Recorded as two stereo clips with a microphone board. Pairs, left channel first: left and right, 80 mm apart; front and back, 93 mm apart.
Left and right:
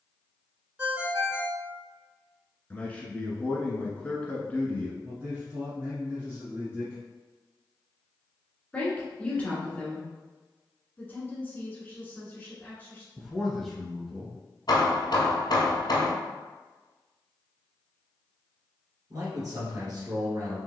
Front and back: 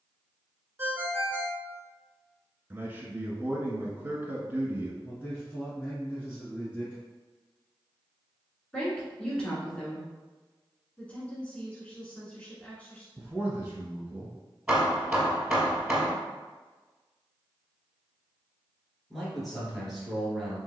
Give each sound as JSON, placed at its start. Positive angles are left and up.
{"t": 0.8, "sound": "a ringtone", "azimuth_deg": -140, "distance_m": 0.6}
{"t": 2.7, "sound": "a man speaking", "azimuth_deg": 135, "distance_m": 1.3}
{"t": 5.0, "sound": "a man speaking", "azimuth_deg": -50, "distance_m": 1.3}
{"t": 8.7, "sound": "a woman speaking", "azimuth_deg": 55, "distance_m": 1.3}
{"t": 11.0, "sound": "a woman speaking", "azimuth_deg": 60, "distance_m": 1.2}
{"t": 13.2, "sound": "a man speaking", "azimuth_deg": -175, "distance_m": 1.1}
{"t": 14.7, "sound": "hammering", "azimuth_deg": 100, "distance_m": 1.2}
{"t": 19.1, "sound": "a man speaking", "azimuth_deg": -90, "distance_m": 1.8}